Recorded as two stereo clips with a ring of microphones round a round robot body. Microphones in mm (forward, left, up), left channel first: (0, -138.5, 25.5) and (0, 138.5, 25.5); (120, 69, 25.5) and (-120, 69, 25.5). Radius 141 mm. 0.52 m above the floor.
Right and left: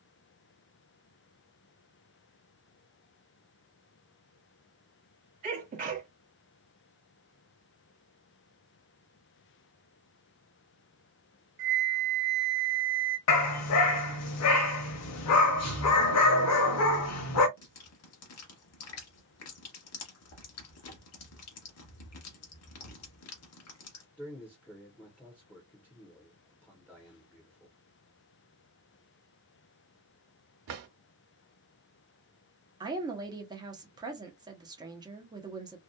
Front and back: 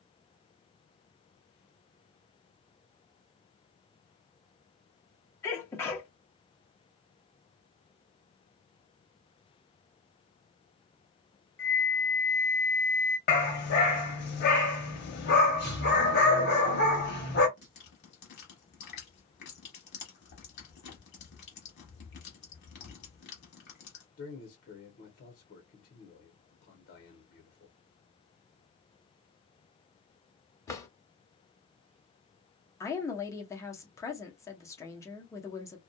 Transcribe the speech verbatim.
During this period, my thoughts were continually upon Diana the Beautiful. "I am the lady of the House at present," said the stranger, with a whimsical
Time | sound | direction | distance
5.4 | a sneeze | 70° left | 0.8 m
11.6 | a flute | 80° left | 0.9 m
13.3 | a dog barking | 55° right | 0.6 m
17.6 | dripping | 55° right | 0.9 m
24.2 | a man speaking | 10° right | 1.0 m
30.7 | a drawer | 80° left | 0.9 m
32.8 | a woman speaking | 50° left | 0.8 m